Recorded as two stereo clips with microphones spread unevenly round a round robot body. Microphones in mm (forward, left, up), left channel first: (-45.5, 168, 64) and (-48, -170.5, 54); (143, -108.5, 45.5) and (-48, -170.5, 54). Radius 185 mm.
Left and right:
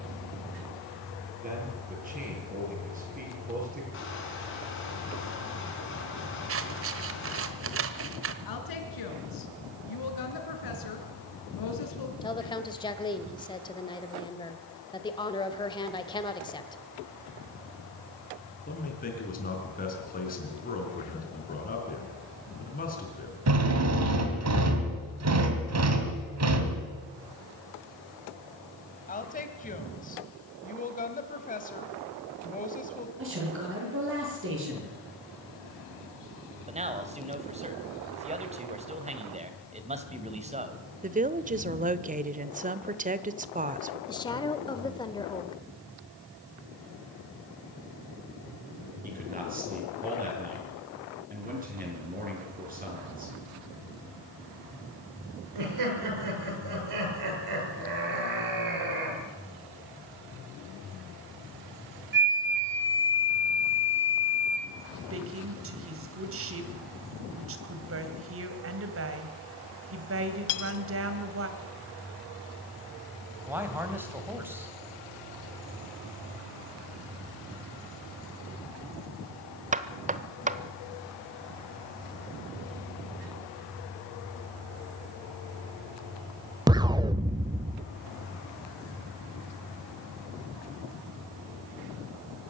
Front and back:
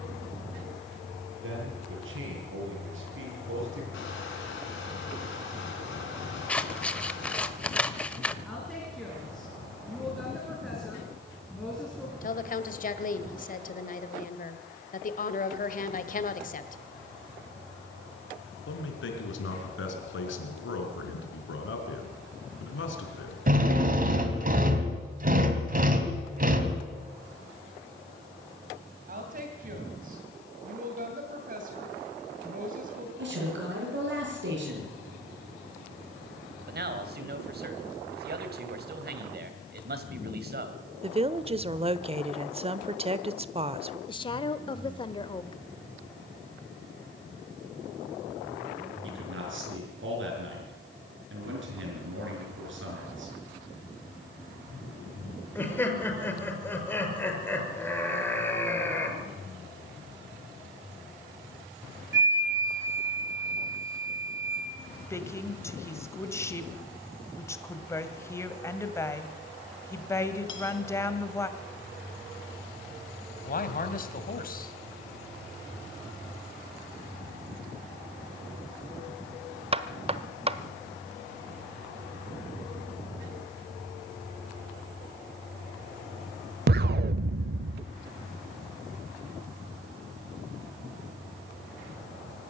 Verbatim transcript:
Then, with Cheney holding his feet close together. I'll take Jones. You will gun the professor. Moses will... Tell the Countess Jacqueline, he said to the Knight of Leonberg, that the honor of her hand I cannot accept. One may think it was not the best place in the world for him to be brought up in. It must have been. I'll take Jones. You will gun the professor. Moses will... I should have gone out at the last station. But now I'll soon know for certain. If the other two are still hanging there, it must be really so. The villages are located in some protected spots. The shadow of the Thunder Oak. He could not sleep all that night, and went to him the morning before sunrise. Speaking to his good ship, which could both hear and obey, he bade it run down the way. Why harness the horse?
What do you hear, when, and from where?
1.4 s a man speaking: 155° right, 8.5 m
3.9 s crushing: 35° left, 4.5 m
6.5 s scissors: 60° right, 1.1 m
8.4 s a woman speaking: 105° left, 4 m
12.2 s a woman speaking: 15° left, 1.5 m
18.7 s a man speaking: 25° left, 4.5 m
23.5 s a drill: 120° right, 2.5 m
29.1 s a woman speaking: 150° left, 2.5 m
33.2 s a man speaking: 140° right, 8.5 m
36.7 s a man speaking: 155° right, 2.5 m
41.0 s a woman speaking: 130° right, 1.0 m
44.1 s a woman speaking: 25° left, 1.0 m
49.0 s a man speaking: 155° right, 6.5 m
55.5 s laughter: 60° right, 6.5 m
62.1 s a flute: 145° right, 4 m
65.1 s a woman speaking: 55° right, 2.5 m
70.5 s cutlery clinking: 85° left, 1.5 m
73.5 s a man speaking: 10° right, 2.5 m
79.7 s knocking: 130° right, 1.0 m
86.7 s an explosion: 165° right, 0.6 m